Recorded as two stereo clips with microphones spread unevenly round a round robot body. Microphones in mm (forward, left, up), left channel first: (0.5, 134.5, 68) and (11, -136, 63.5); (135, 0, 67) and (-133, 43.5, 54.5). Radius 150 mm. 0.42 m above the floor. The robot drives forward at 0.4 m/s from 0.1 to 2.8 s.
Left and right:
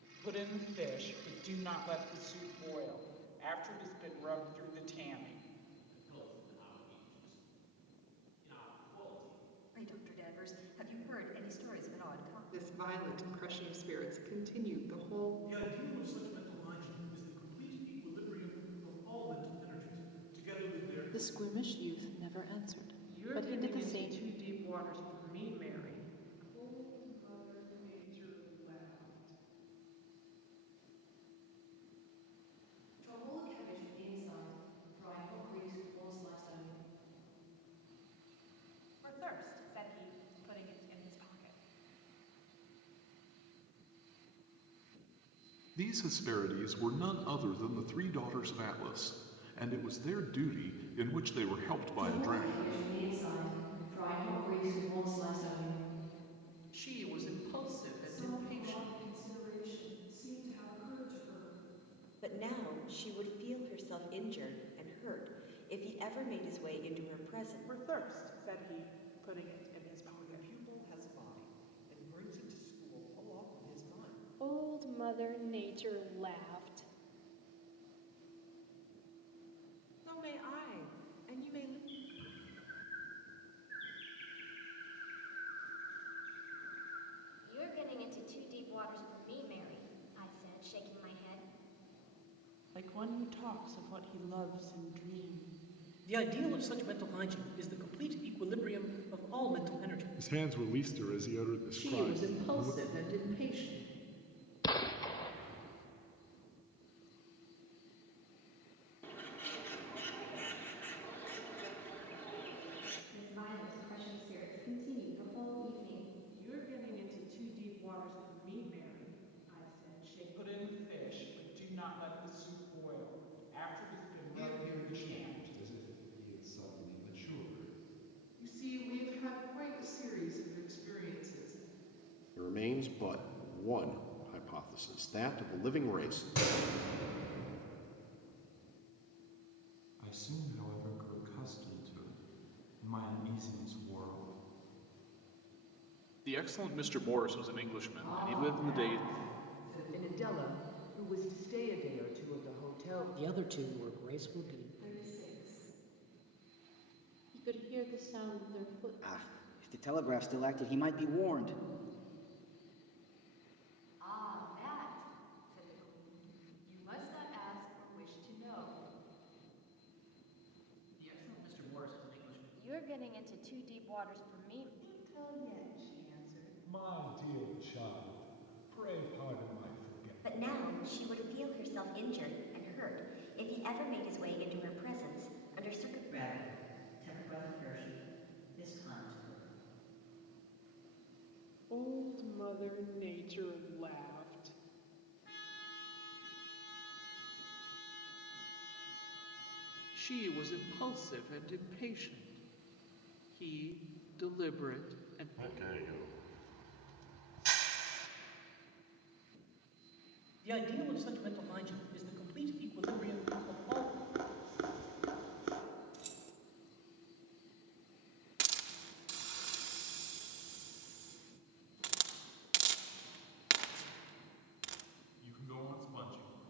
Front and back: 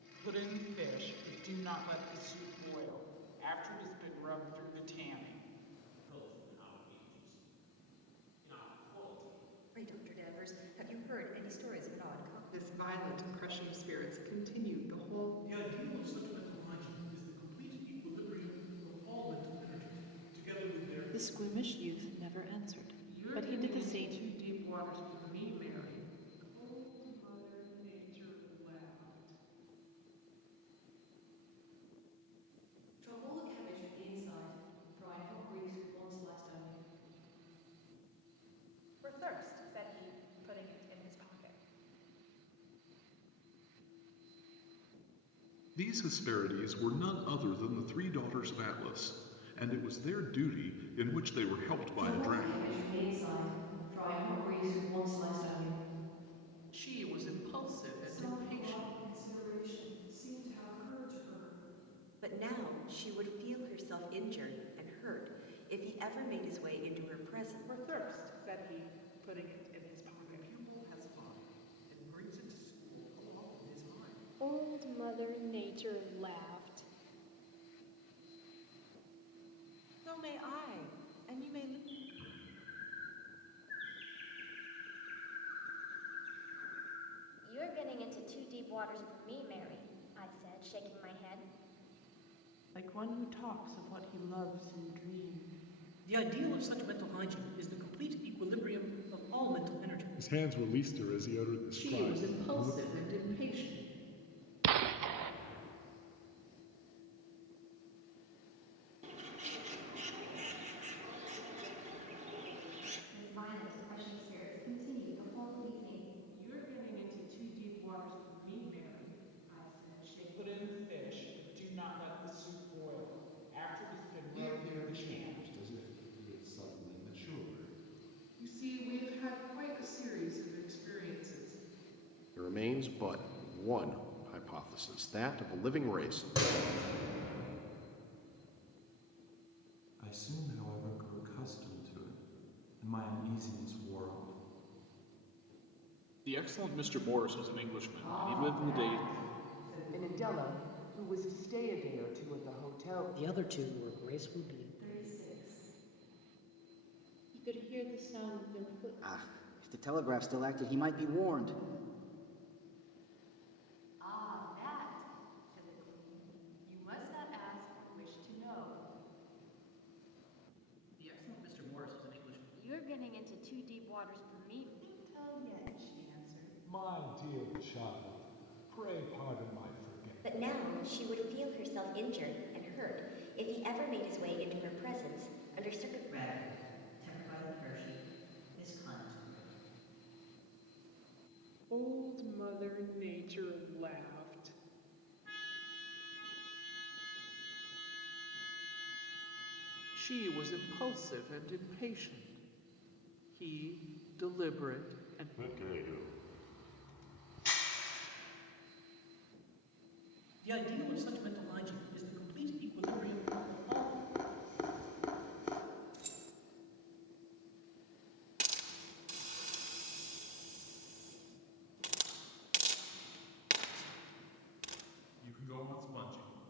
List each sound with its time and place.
0.2 s a woman speaking: 175° right, 1.4 m; by 5.4 s straight behind, 2.5 m
5.8 s a man speaking: 90° left, 4.5 m
9.8 s a woman speaking: 120° left, 2.5 m
12.5 s a woman speaking: 160° right, 2.5 m
15.4 s a man speaking: 120° left, 4.5 m
21.1 s a woman speaking: 150° left, 1.1 m
23.1 s a woman speaking: straight behind, 3.5 m
26.5 s a woman speaking: 150° left, 6 m
33.0 s a woman speaking: 100° left, 5.5 m
39.0 s a woman speaking: 95° left, 2.5 m
45.8 s a man speaking: 15° right, 1.0 m
52.0 s a woman speaking: 135° left, 6 m
56.7 s a woman speaking: 145° left, 2.5 m
58.0 s a woman speaking: 135° left, 6.5 m
62.2 s a woman speaking: 155° left, 1.8 m
67.7 s a woman speaking: 160° left, 1.4 m
70.2 s a man speaking: 155° left, 2.5 m
74.4 s a woman speaking: 135° right, 0.9 m
80.0 s a woman speaking: 80° left, 1.5 m
81.9 s a bird: 80° left, 4 m
87.4 s a woman speaking: 80° left, 2 m
92.8 s a woman speaking: 85° right, 1.3 m
96.1 s a man speaking: straight behind, 1.8 m
100.2 s a man speaking: 10° left, 1.0 m
101.7 s a woman speaking: 175° right, 1.8 m
104.6 s a gunshot: 170° left, 0.5 m
109.0 s a bird: 170° left, 1.1 m
113.1 s a woman speaking: 150° left, 3.5 m
116.3 s a woman speaking: 175° left, 4.5 m
120.3 s a woman speaking: 110° left, 2 m
124.3 s a man speaking: 65° left, 4.5 m
128.4 s a woman speaking: 85° left, 6 m
132.4 s a man speaking: 95° left, 0.8 m
136.3 s a door slam: 95° left, 4.5 m
140.0 s a man speaking: 75° left, 3.5 m
146.3 s a man speaking: 175° right, 1.0 m
148.0 s a woman speaking: 95° left, 6.5 m
149.9 s a woman speaking: 70° left, 1.2 m
153.2 s a man speaking: 50° right, 1.1 m
154.8 s a woman speaking: 130° left, 3.5 m
157.3 s a woman speaking: 145° right, 1.6 m
159.0 s a man speaking: 120° left, 0.9 m
164.0 s a woman speaking: 130° left, 3.5 m
171.0 s a man speaking: 75° left, 5 m
172.6 s a woman speaking: 5° left, 0.9 m
174.8 s a woman speaking: 140° left, 2 m
176.7 s a man speaking: 65° left, 1.3 m
180.2 s a woman speaking: 110° left, 2.5 m
186.1 s a man speaking: 140° left, 4.5 m
191.7 s a woman speaking: 155° left, 0.9 m
195.2 s a trumpet: 140° left, 2.5 m
200.0 s a woman speaking: 100° left, 0.9 m
205.4 s a rattle: 90° right, 1.0 m
210.4 s a man speaking: 175° right, 2.5 m
212.8 s dripping: 90° right, 1.8 m
215.9 s keys jangling: 145° right, 0.8 m
218.4 s a hiss: 130° right, 0.7 m
225.2 s a man speaking: 70° left, 3 m